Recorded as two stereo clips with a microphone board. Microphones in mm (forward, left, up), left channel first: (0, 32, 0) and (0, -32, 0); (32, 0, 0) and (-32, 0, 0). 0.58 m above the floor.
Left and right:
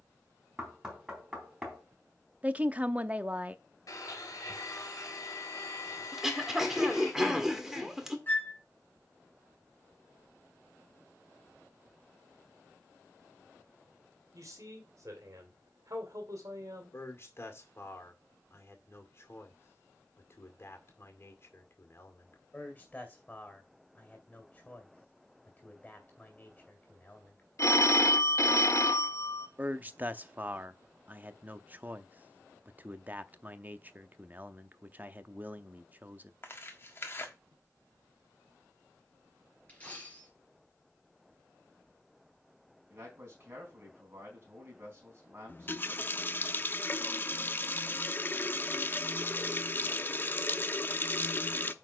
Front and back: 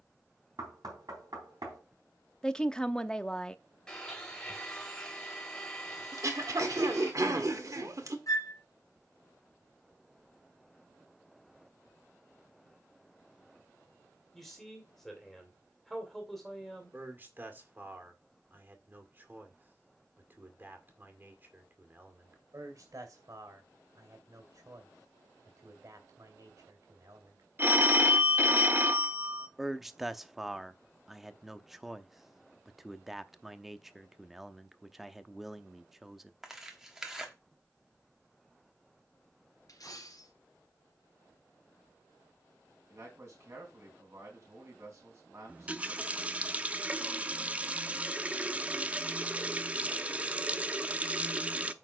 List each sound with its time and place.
0.6 s knocking: 165° right, 3.5 m
2.4 s a woman speaking: 60° right, 0.6 m
3.9 s a blender: 75° left, 3 m
6.1 s throat clearing: 170° right, 1.5 m
8.3 s a flute: 30° left, 2.5 m
14.3 s a man speaking: 90° right, 2.5 m
16.9 s a man speaking: 125° left, 2.0 m
22.5 s a man speaking: 160° left, 2 m
27.6 s a phone ringing: 125° left, 0.8 m
29.6 s a man speaking: 95° right, 0.6 m
36.4 s tearing paper: 95° left, 1.5 m
39.7 s a dropped coin: 25° left, 3 m
42.9 s a man speaking: 140° right, 4.5 m
45.5 s a running tap: 120° left, 0.5 m